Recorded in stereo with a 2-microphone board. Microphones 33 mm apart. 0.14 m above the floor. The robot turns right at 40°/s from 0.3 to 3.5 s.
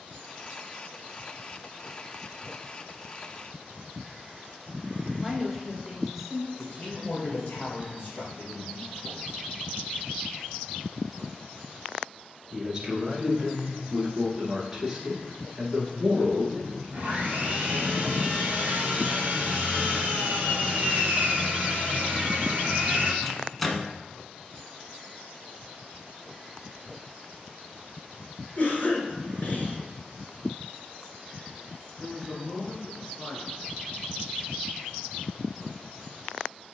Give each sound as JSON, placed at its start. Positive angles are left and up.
{"t": 5.2, "sound": "a woman speaking", "side_deg": -5, "distance_m": 1.5}
{"t": 6.6, "sound": "a man speaking", "side_deg": 50, "distance_m": 3.0}
{"t": 12.5, "sound": "a man speaking", "side_deg": -20, "distance_m": 2.0}
{"t": 16.9, "sound": "sawing", "side_deg": -50, "distance_m": 3.0}
{"t": 23.2, "sound": "a microwave", "side_deg": 5, "distance_m": 0.9}
{"t": 28.6, "sound": "a cough", "side_deg": 45, "distance_m": 2.5}
{"t": 32.0, "sound": "a man speaking", "side_deg": 0, "distance_m": 2.0}